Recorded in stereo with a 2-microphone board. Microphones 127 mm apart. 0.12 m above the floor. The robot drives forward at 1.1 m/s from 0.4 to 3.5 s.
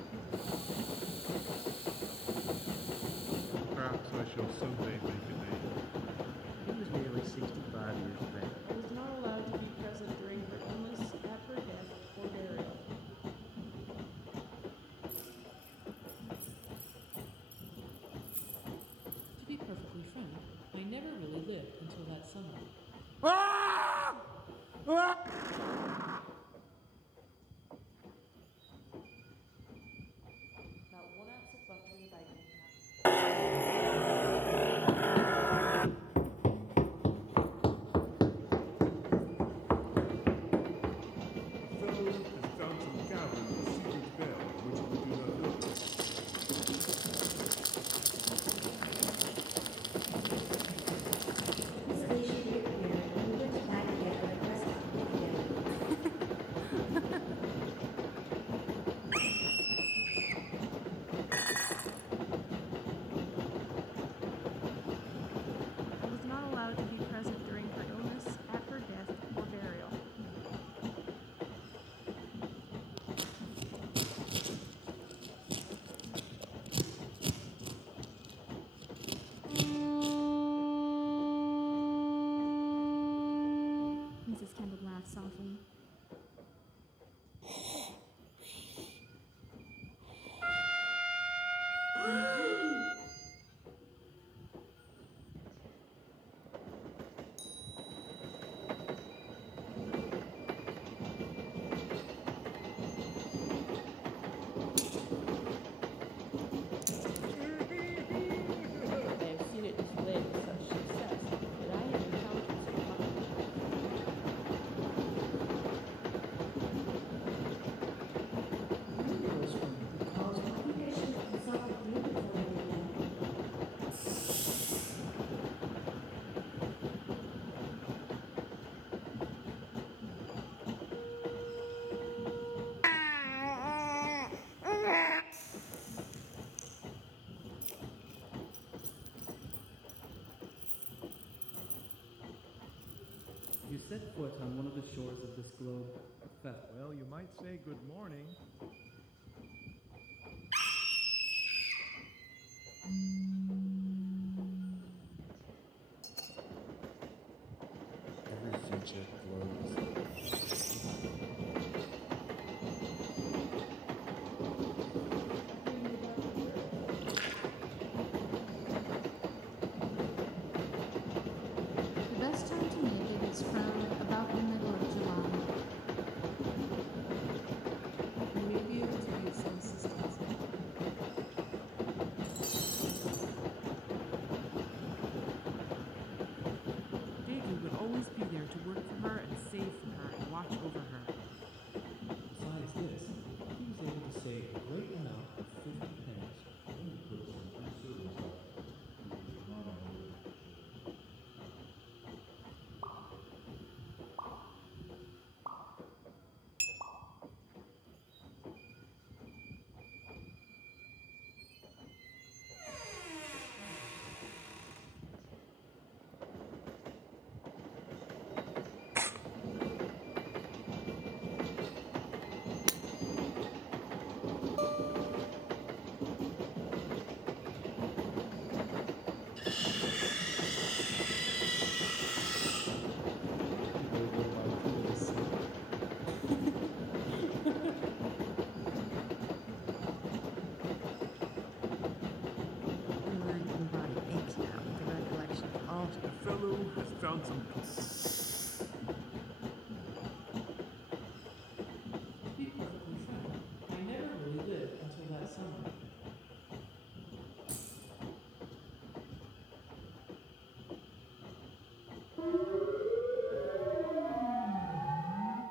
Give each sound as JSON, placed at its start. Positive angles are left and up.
{"t": 3.8, "sound": "a man speaking", "side_deg": -10, "distance_m": 2.0}
{"t": 6.7, "sound": "a man speaking", "side_deg": 5, "distance_m": 1.5}
{"t": 8.7, "sound": "a woman speaking", "side_deg": -30, "distance_m": 3.0}
{"t": 15.1, "sound": "keys jangling", "side_deg": -15, "distance_m": 5.0}
{"t": 19.4, "sound": "a woman speaking", "side_deg": -50, "distance_m": 3.0}
{"t": 23.2, "sound": "a scream", "side_deg": -15, "distance_m": 1.1}
{"t": 25.2, "sound": "an explosion", "side_deg": -25, "distance_m": 2.0}
{"t": 30.9, "sound": "a woman speaking", "side_deg": 15, "distance_m": 6.0}
{"t": 33.0, "sound": "a zipper", "side_deg": 15, "distance_m": 0.5}
{"t": 34.9, "sound": "running footsteps", "side_deg": 45, "distance_m": 1.3}
{"t": 41.6, "sound": "a man speaking", "side_deg": 25, "distance_m": 3.5}
{"t": 45.6, "sound": "frying", "side_deg": 35, "distance_m": 1.8}
{"t": 51.9, "sound": "a woman speaking", "side_deg": 50, "distance_m": 8.0}
{"t": 55.7, "sound": "laughter", "side_deg": -15, "distance_m": 1.3}
{"t": 59.1, "sound": "a scream", "side_deg": -20, "distance_m": 2.5}
{"t": 61.3, "sound": "dishes clattering", "side_deg": 15, "distance_m": 1.1}
{"t": 66.0, "sound": "a woman speaking", "side_deg": 25, "distance_m": 1.1}
{"t": 73.0, "sound": "scissors", "side_deg": -45, "distance_m": 2.0}
{"t": 79.5, "sound": "a violin", "side_deg": 10, "distance_m": 5.0}
{"t": 84.3, "sound": "a woman speaking", "side_deg": 0, "distance_m": 1.1}
{"t": 87.4, "sound": "breathing", "side_deg": -55, "distance_m": 1.1}
{"t": 90.4, "sound": "a trumpet", "side_deg": -5, "distance_m": 1.2}
{"t": 92.0, "sound": "breathing", "side_deg": -15, "distance_m": 1.6}
{"t": 97.4, "sound": "a chime", "side_deg": -60, "distance_m": 6.5}
{"t": 104.8, "sound": "a crack", "side_deg": -30, "distance_m": 2.5}
{"t": 107.3, "sound": "laughter", "side_deg": -5, "distance_m": 2.0}
{"t": 109.2, "sound": "a woman speaking", "side_deg": 10, "distance_m": 3.0}
{"t": 118.9, "sound": "a man speaking", "side_deg": -50, "distance_m": 6.0}
{"t": 120.5, "sound": "a woman speaking", "side_deg": 55, "distance_m": 7.5}
{"t": 123.9, "sound": "a hiss", "side_deg": -45, "distance_m": 4.5}
{"t": 130.9, "sound": "a flute", "side_deg": 50, "distance_m": 1.9}
{"t": 132.8, "sound": "a baby crying", "side_deg": 25, "distance_m": 0.6}
{"t": 135.3, "sound": "frying", "side_deg": 65, "distance_m": 6.0}
{"t": 137.6, "sound": "keys jangling", "side_deg": -5, "distance_m": 2.5}
{"t": 143.7, "sound": "a man speaking", "side_deg": 15, "distance_m": 3.0}
{"t": 146.7, "sound": "a man speaking", "side_deg": 5, "distance_m": 1.1}
{"t": 150.5, "sound": "a scream", "side_deg": -70, "distance_m": 6.0}
{"t": 152.8, "sound": "a pop", "side_deg": 35, "distance_m": 2.5}
{"t": 156.0, "sound": "a bell", "side_deg": 20, "distance_m": 1.8}
{"t": 158.3, "sound": "a man speaking", "side_deg": 40, "distance_m": 4.0}
{"t": 160.1, "sound": "a squeak", "side_deg": -70, "distance_m": 0.5}
{"t": 165.5, "sound": "a woman speaking", "side_deg": 70, "distance_m": 5.5}
{"t": 167.0, "sound": "a splash", "side_deg": -40, "distance_m": 5.5}
{"t": 172.1, "sound": "a woman speaking", "side_deg": 30, "distance_m": 1.8}
{"t": 178.3, "sound": "a woman speaking", "side_deg": 55, "distance_m": 2.5}
{"t": 182.2, "sound": "breaking glass", "side_deg": 40, "distance_m": 5.0}
{"t": 187.3, "sound": "a woman speaking", "side_deg": -15, "distance_m": 1.3}
{"t": 192.3, "sound": "a man speaking", "side_deg": 35, "distance_m": 3.5}
{"t": 196.8, "sound": "a man speaking", "side_deg": 5, "distance_m": 7.0}
{"t": 202.8, "sound": "a pop", "side_deg": -60, "distance_m": 5.5}
{"t": 206.6, "sound": "a clink", "side_deg": -15, "distance_m": 0.8}
{"t": 212.6, "sound": "a squeak", "side_deg": 15, "distance_m": 7.5}
{"t": 218.9, "sound": "tearing paper", "side_deg": -20, "distance_m": 0.6}
{"t": 222.7, "sound": "breaking glass", "side_deg": -35, "distance_m": 0.6}
{"t": 224.6, "sound": "a guitar", "side_deg": -60, "distance_m": 1.2}
{"t": 229.4, "sound": "cutlery clinking", "side_deg": 5, "distance_m": 6.5}
{"t": 233.8, "sound": "a man speaking", "side_deg": 65, "distance_m": 2.5}
{"t": 236.1, "sound": "laughter", "side_deg": 65, "distance_m": 3.5}
{"t": 243.1, "sound": "a woman speaking", "side_deg": -5, "distance_m": 1.5}
{"t": 246.1, "sound": "a man speaking", "side_deg": -20, "distance_m": 1.1}
{"t": 247.6, "sound": "a hiss", "side_deg": 30, "distance_m": 1.8}
{"t": 252.3, "sound": "a woman speaking", "side_deg": 70, "distance_m": 6.5}
{"t": 257.5, "sound": "keys jangling", "side_deg": -35, "distance_m": 8.0}
{"t": 262.2, "sound": "a siren", "side_deg": 30, "distance_m": 9.0}